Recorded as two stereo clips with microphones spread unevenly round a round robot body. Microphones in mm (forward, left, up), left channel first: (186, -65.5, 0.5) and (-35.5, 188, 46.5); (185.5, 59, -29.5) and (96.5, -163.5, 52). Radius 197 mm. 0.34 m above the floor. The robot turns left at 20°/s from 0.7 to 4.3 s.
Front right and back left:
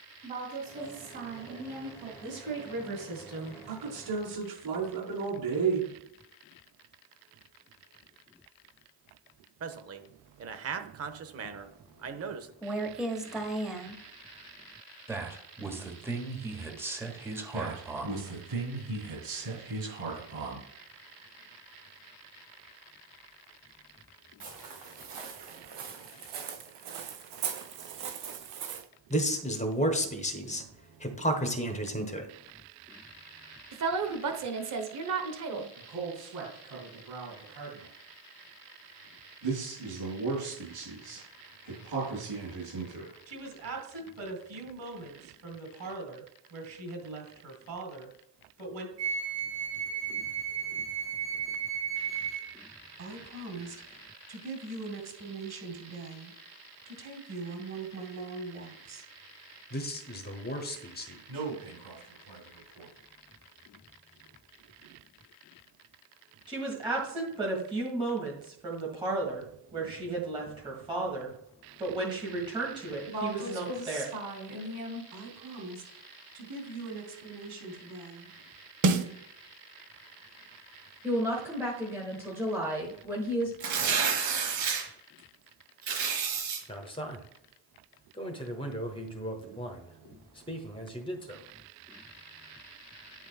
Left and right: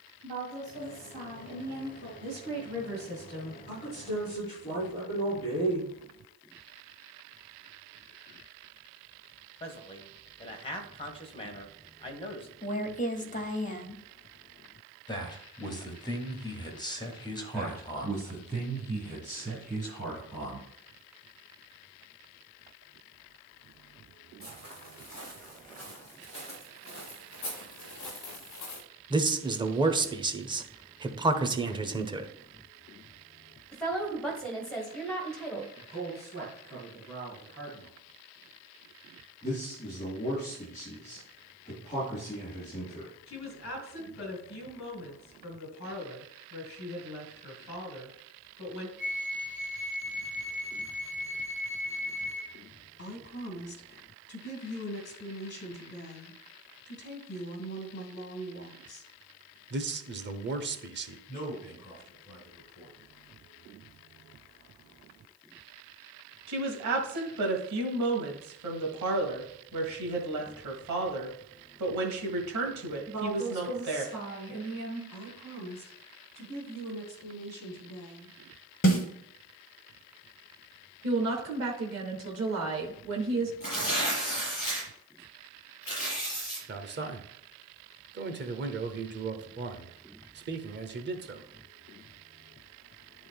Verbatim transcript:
That is so saddening, and for this great river system, I could stare at such flying weapon all day. Presently, in a half-conscious manner, I noticed... Where is Diane? That was the thing he had set his heart upon. Was the thing he had set his heart upon. This is the worst species. Hypocrisy enters into it. The fellow who butts in and says, "You're not entitled." A cold sweat covered the brow of the cardinal. This is the worst species. Hypocrisy enters into it. She was absent but a few moments from the parlor where she had left her father, but when... I promised to give you an explanation today, to take you on one of my long walks. This is the worst species. No, Bancroft replied the report. She was absent but a few moments from the parlor where she had left her father, but when she returned to it, he was not was there. Him. I promised to give you an explanation today. He will not come back again until July, when he is... Not a sign. Going to the window, he drew up the blind, speaking as he did so.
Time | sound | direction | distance
0.2 | a woman speaking | 160° right | 2.5 m
2.2 | a woman speaking | 165° right | 3 m
3.7 | a man speaking | 145° left | 4.5 m
9.6 | a man speaking | 95° left | 1.1 m
12.6 | a woman speaking | 35° left | 1.3 m
15.1 | a man speaking | 40° left | 1.6 m
17.5 | a man speaking | 165° left | 4 m
24.4 | footsteps | 175° left | 3 m
29.1 | a man speaking | 25° right | 1.0 m
33.7 | a woman speaking | 130° left | 1.1 m
35.8 | a man speaking | 145° left | 3.5 m
39.4 | a man speaking | 145° left | 5 m
43.3 | a woman speaking | 105° left | 3 m
49.0 | a flute | 140° left | 4.5 m
53.0 | a woman speaking | 85° left | 2.5 m
59.7 | a man speaking | 70° right | 1.0 m
61.3 | a man speaking | 115° left | 3 m
66.5 | a woman speaking | 150° right | 1.7 m
73.1 | a woman speaking | 165° left | 3.5 m
75.1 | a woman speaking | 160° left | 3.5 m
78.8 | a snare drum | 100° left | 1.1 m
81.0 | a woman speaking | 140° right | 1.2 m
83.6 | tearing paper | 140° left | 4.5 m
86.7 | a man speaking | 85° right | 1.0 m